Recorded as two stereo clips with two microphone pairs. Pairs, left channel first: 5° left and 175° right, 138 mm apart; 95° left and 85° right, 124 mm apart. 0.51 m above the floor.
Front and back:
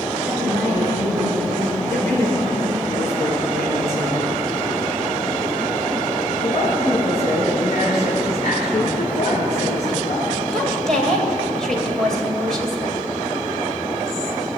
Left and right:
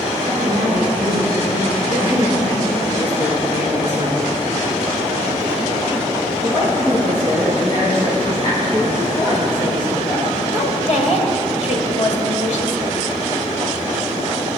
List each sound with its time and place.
0.2 s a woman speaking: 115° left, 7 m; by 1.8 s 105° left, 5 m
1.9 s a man speaking: 75° left, 5.5 m
6.4 s a woman speaking: 40° left, 3.5 m
10.5 s a woman speaking: 90° left, 2.5 m